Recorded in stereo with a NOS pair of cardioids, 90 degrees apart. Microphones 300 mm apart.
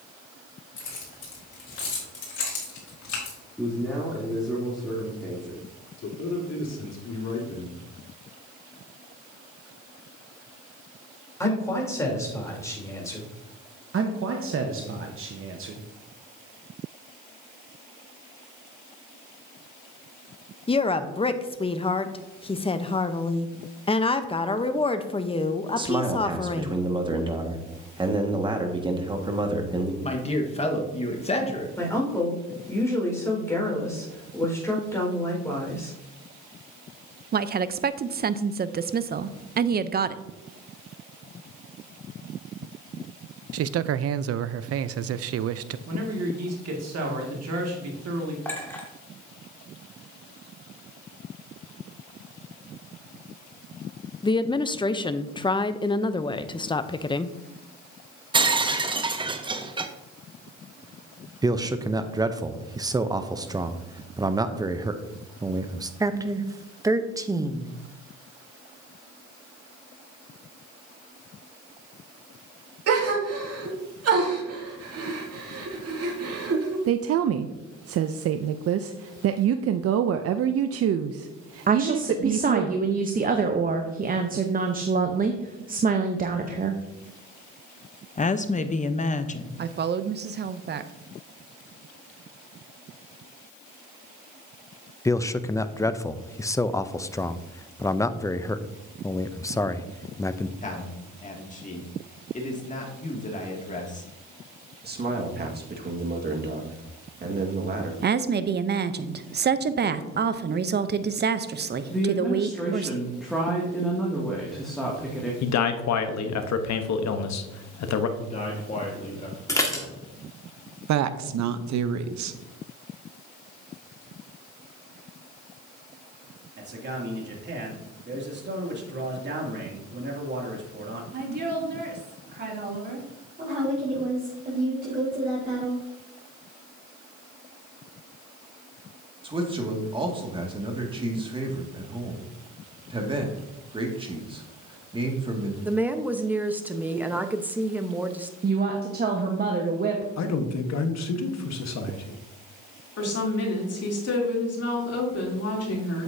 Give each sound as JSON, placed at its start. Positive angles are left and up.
{"t": 0.8, "sound": "keys jangling", "azimuth_deg": 40, "distance_m": 3.5}
{"t": 3.6, "sound": "a man speaking", "azimuth_deg": 0, "distance_m": 3.0}
{"t": 6.0, "sound": "a man speaking", "azimuth_deg": 60, "distance_m": 3.5}
{"t": 11.4, "sound": "a man speaking", "azimuth_deg": 10, "distance_m": 3.5}
{"t": 13.9, "sound": "a man speaking", "azimuth_deg": -45, "distance_m": 1.1}
{"t": 20.7, "sound": "a woman speaking", "azimuth_deg": 20, "distance_m": 0.8}
{"t": 25.8, "sound": "a man speaking", "azimuth_deg": -15, "distance_m": 1.6}
{"t": 30.0, "sound": "a man speaking", "azimuth_deg": 20, "distance_m": 1.5}
{"t": 31.8, "sound": "a woman speaking", "azimuth_deg": 10, "distance_m": 4.5}
{"t": 37.3, "sound": "a woman speaking", "azimuth_deg": -30, "distance_m": 0.6}
{"t": 43.5, "sound": "a man speaking", "azimuth_deg": -55, "distance_m": 0.5}
{"t": 45.9, "sound": "a man speaking", "azimuth_deg": -60, "distance_m": 2.0}
{"t": 48.5, "sound": "a clink", "azimuth_deg": 5, "distance_m": 2.5}
{"t": 54.2, "sound": "a woman speaking", "azimuth_deg": 15, "distance_m": 0.6}
{"t": 58.3, "sound": "breaking glass", "azimuth_deg": -15, "distance_m": 0.8}
{"t": 61.4, "sound": "a man speaking", "azimuth_deg": -10, "distance_m": 0.6}
{"t": 66.0, "sound": "a woman speaking", "azimuth_deg": -10, "distance_m": 0.8}
{"t": 72.9, "sound": "a gasp", "azimuth_deg": -55, "distance_m": 2.5}
{"t": 76.9, "sound": "a woman speaking", "azimuth_deg": -50, "distance_m": 0.5}
{"t": 81.7, "sound": "a woman speaking", "azimuth_deg": -30, "distance_m": 0.8}
{"t": 88.2, "sound": "a woman speaking", "azimuth_deg": 25, "distance_m": 0.8}
{"t": 89.6, "sound": "a woman speaking", "azimuth_deg": -35, "distance_m": 0.6}
{"t": 95.0, "sound": "a man speaking", "azimuth_deg": 10, "distance_m": 0.5}
{"t": 100.6, "sound": "a man speaking", "azimuth_deg": 25, "distance_m": 2.5}
{"t": 104.8, "sound": "a man speaking", "azimuth_deg": -35, "distance_m": 1.7}
{"t": 108.0, "sound": "a woman speaking", "azimuth_deg": -35, "distance_m": 0.7}
{"t": 111.9, "sound": "a woman speaking", "azimuth_deg": 0, "distance_m": 2.0}
{"t": 115.4, "sound": "a man speaking", "azimuth_deg": 65, "distance_m": 1.1}
{"t": 118.2, "sound": "a man speaking", "azimuth_deg": 25, "distance_m": 1.7}
{"t": 119.5, "sound": "dishes clattering", "azimuth_deg": 10, "distance_m": 1.8}
{"t": 120.9, "sound": "a woman speaking", "azimuth_deg": -65, "distance_m": 0.8}
{"t": 126.6, "sound": "a man speaking", "azimuth_deg": -35, "distance_m": 2.5}
{"t": 131.1, "sound": "a woman speaking", "azimuth_deg": -35, "distance_m": 3.0}
{"t": 133.4, "sound": "a woman speaking", "azimuth_deg": -30, "distance_m": 4.0}
{"t": 139.2, "sound": "a man speaking", "azimuth_deg": -15, "distance_m": 2.0}
{"t": 145.7, "sound": "a woman speaking", "azimuth_deg": -5, "distance_m": 0.9}
{"t": 148.4, "sound": "a woman speaking", "azimuth_deg": -30, "distance_m": 1.2}
{"t": 150.2, "sound": "a man speaking", "azimuth_deg": 60, "distance_m": 1.4}
{"t": 153.0, "sound": "a woman speaking", "azimuth_deg": 55, "distance_m": 3.0}